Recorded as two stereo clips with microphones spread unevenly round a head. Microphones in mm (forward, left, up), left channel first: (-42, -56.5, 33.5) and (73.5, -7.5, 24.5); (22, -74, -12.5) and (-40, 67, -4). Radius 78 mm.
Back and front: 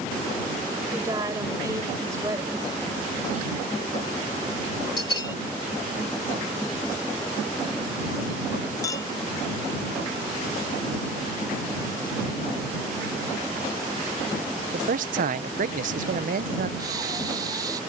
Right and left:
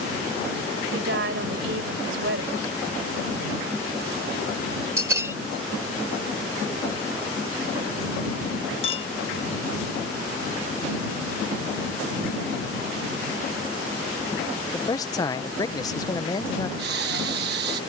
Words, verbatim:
He died on the eve of his wedding. The first time, Bridges is when a man does not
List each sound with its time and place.
0.9 s a woman speaking: 95° left
5.0 s a bell: 170° left
8.8 s a clink: 110° right
14.7 s a man speaking: 5° left
16.8 s breathing: 90° left